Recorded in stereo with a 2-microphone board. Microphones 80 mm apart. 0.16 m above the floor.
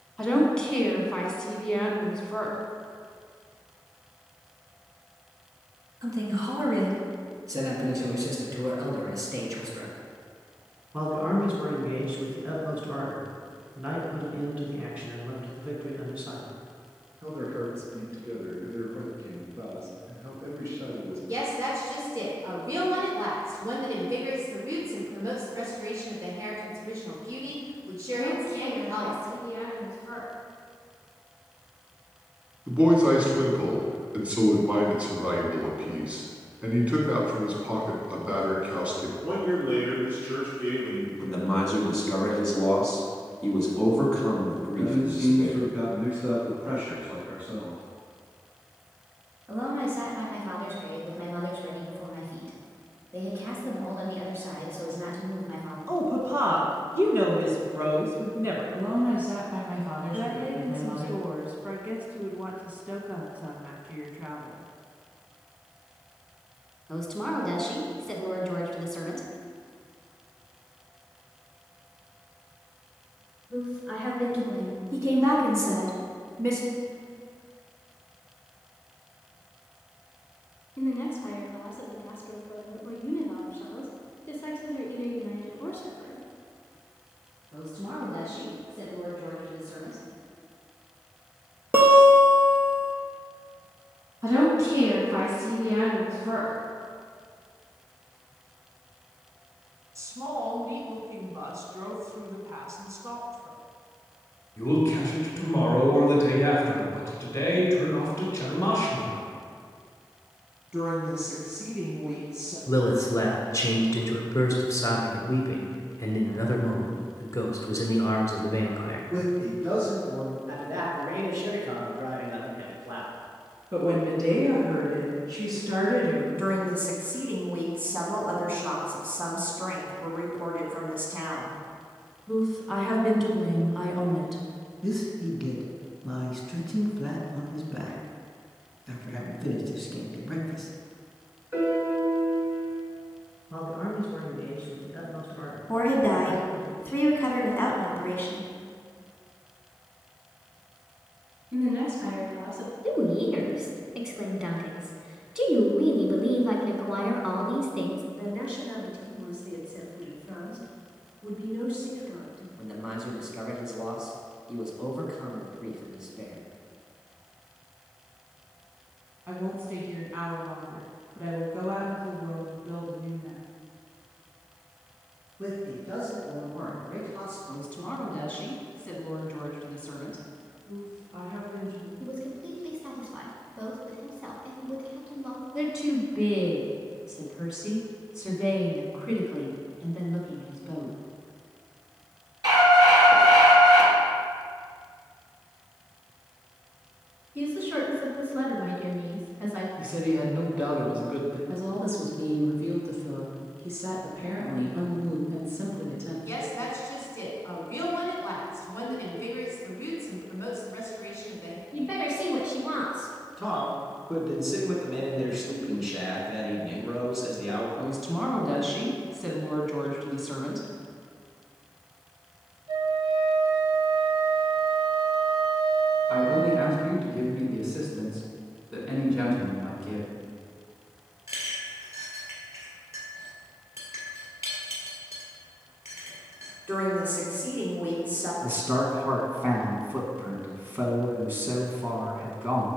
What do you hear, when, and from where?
0.2 s a woman speaking: 10° left (ahead or behind), 1.1 m
6.0 s a man speaking: 50° right (ahead or behind), 1.7 m
10.9 s a man speaking: 20° right (ahead or behind), 1.7 m
17.2 s a man speaking: 40° right (ahead or behind), 1.7 m
21.3 s a woman speaking: 40° right (ahead or behind), 2.5 m
28.1 s a woman speaking: 30° left (ahead or behind), 1.4 m
32.7 s a man speaking: 15° right (ahead or behind), 1.2 m
39.2 s a man speaking: 25° right (ahead or behind), 2 m
41.2 s a man speaking: 10° left (ahead or behind), 1.1 m
44.8 s a man speaking: 20° right (ahead or behind), 1.4 m
49.5 s a woman speaking: 35° right (ahead or behind), 2.0 m
55.9 s a woman speaking: 35° right (ahead or behind), 1.2 m
58.7 s a woman speaking: 20° right (ahead or behind), 1.0 m
60.1 s a woman speaking: 20° right (ahead or behind), 1.1 m
66.9 s a woman speaking: 5° left (ahead or behind), 1.1 m
73.5 s a woman speaking: 15° right (ahead or behind), 2 m
74.9 s a woman speaking: 40° right (ahead or behind), 1.7 m
80.8 s a woman speaking: 30° left (ahead or behind), 1.3 m
87.5 s a woman speaking: 45° right (ahead or behind), 2.5 m
91.7 s a guitar: 25° right (ahead or behind), 0.9 m
94.2 s a woman speaking: 40° right (ahead or behind), 1.7 m
100.0 s a woman speaking: 40° right (ahead or behind), 1.3 m
104.6 s a man speaking: 30° left (ahead or behind), 1.3 m
110.7 s a woman speaking: 20° right (ahead or behind), 1.9 m
112.7 s a man speaking: 40° left (ahead or behind), 1.2 m
119.1 s a man speaking: 25° right (ahead or behind), 2.5 m
120.5 s a man speaking: 40° right (ahead or behind), 1.9 m
123.7 s a woman speaking: 50° right (ahead or behind), 2 m
126.4 s a woman speaking: 25° right (ahead or behind), 1.4 m
132.3 s a woman speaking: centre (ahead or behind), 1.3 m
134.8 s a man speaking: centre (ahead or behind), 1.5 m
141.5 s a piano: 30° right (ahead or behind), 1.5 m
143.5 s a man speaking: 10° left (ahead or behind), 1.7 m
145.7 s a woman speaking: 25° left (ahead or behind), 1.1 m
151.5 s a woman speaking: 30° right (ahead or behind), 2.5 m
152.8 s a woman speaking: 10° right (ahead or behind), 1.1 m
158.2 s a woman speaking: 15° right (ahead or behind), 1.6 m
162.6 s a man speaking: 10° right (ahead or behind), 1.1 m
169.3 s a woman speaking: 25° right (ahead or behind), 1.1 m
175.4 s a man speaking: 25° right (ahead or behind), 1.9 m
177.5 s a woman speaking: 20° left (ahead or behind), 1.1 m
180.7 s a woman speaking: 45° right (ahead or behind), 2.5 m
182.0 s a woman speaking: 15° right (ahead or behind), 1.3 m
185.5 s a woman speaking: 10° right (ahead or behind), 1.4 m
192.4 s a scream: 60° right (ahead or behind), 2.5 m
197.3 s a woman speaking: 25° right (ahead or behind), 1.6 m
199.8 s a man speaking: 15° right (ahead or behind), 1.2 m
201.5 s a woman speaking: 35° right (ahead or behind), 1.9 m
206.2 s a woman speaking: 35° left (ahead or behind), 1.4 m
211.7 s a woman speaking: 15° right (ahead or behind), 1.5 m
213.4 s a man speaking: 5° right (ahead or behind), 1.6 m
217.8 s a woman speaking: centre (ahead or behind), 1.0 m
222.7 s a flute: 70° right (ahead or behind), 0.9 m
226.1 s a man speaking: 5° right (ahead or behind), 2 m
231.3 s a clink: 40° right (ahead or behind), 1.7 m
236.7 s a woman speaking: 20° right (ahead or behind), 2.5 m
238.4 s a man speaking: 25° right (ahead or behind), 1.1 m